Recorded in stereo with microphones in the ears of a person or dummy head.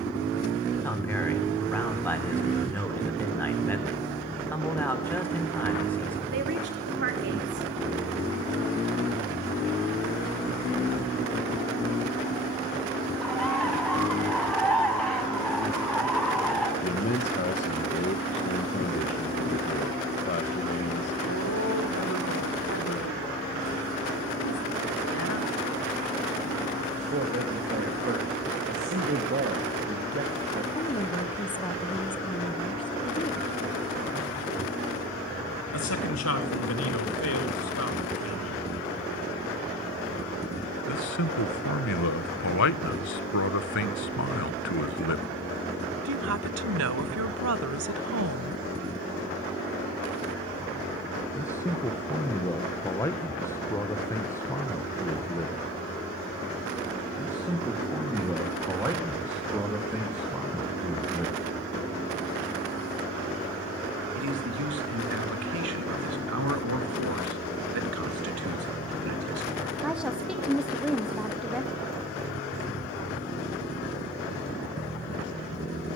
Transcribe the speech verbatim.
Young Mary, roused by his note in the midnight bedroom, tumbled out just in time to see him. They reached park gates. The immense house in great stone foundation with flash remains. Four bedrooms on the first. A single bed with breakfast. I remember he saw these on the A second shot from Benito failed to stop the killing. This simple formula of politeness brought a faint smile to his lip. Do you happen to know if your brother is at home? This simple formula of politeness brought a faint smile to his lip. This simple formula of politeness brought a faint smile to his lip. It is the use and application of this power or force that constitutes magnetism. I shall speak to Mister Williams about it directly.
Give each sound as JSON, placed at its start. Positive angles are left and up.
{"t": 0.8, "sound": "a man speaking", "side_deg": 10, "distance_m": 3.0}
{"t": 6.3, "sound": "a woman speaking", "side_deg": -55, "distance_m": 3.0}
{"t": 13.2, "sound": "a bird", "side_deg": 0, "distance_m": 5.0}
{"t": 16.8, "sound": "a man speaking", "side_deg": 45, "distance_m": 1.3}
{"t": 21.2, "sound": "a woman speaking", "side_deg": 85, "distance_m": 4.0}
{"t": 26.9, "sound": "a man speaking", "side_deg": -45, "distance_m": 2.5}
{"t": 30.8, "sound": "a woman speaking", "side_deg": 20, "distance_m": 1.5}
{"t": 35.7, "sound": "a man speaking", "side_deg": 85, "distance_m": 3.0}
{"t": 40.9, "sound": "a man speaking", "side_deg": 65, "distance_m": 0.6}
{"t": 46.0, "sound": "a woman speaking", "side_deg": -85, "distance_m": 0.7}
{"t": 51.4, "sound": "a man speaking", "side_deg": 20, "distance_m": 1.2}
{"t": 57.2, "sound": "a man speaking", "side_deg": -10, "distance_m": 3.0}
{"t": 64.2, "sound": "a man speaking", "side_deg": -80, "distance_m": 2.5}
{"t": 69.8, "sound": "a woman speaking", "side_deg": -5, "distance_m": 2.0}